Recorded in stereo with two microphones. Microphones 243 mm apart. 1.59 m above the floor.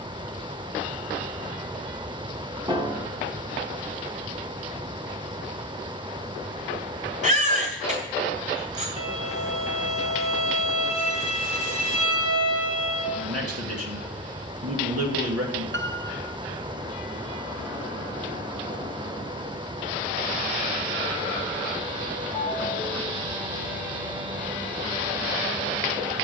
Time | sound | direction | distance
2.7 | a piano | 20° right (ahead or behind) | 1.2 m
7.2 | a baby crying | 30° right (ahead or behind) | 3 m
9.0 | a violin | 85° right | 3.5 m
13.2 | a man speaking | 70° right (ahead or behind) | 2.5 m
15.7 | a piano | 50° right (ahead or behind) | 0.7 m
22.3 | a ringtone | 10° left (ahead or behind) | 4 m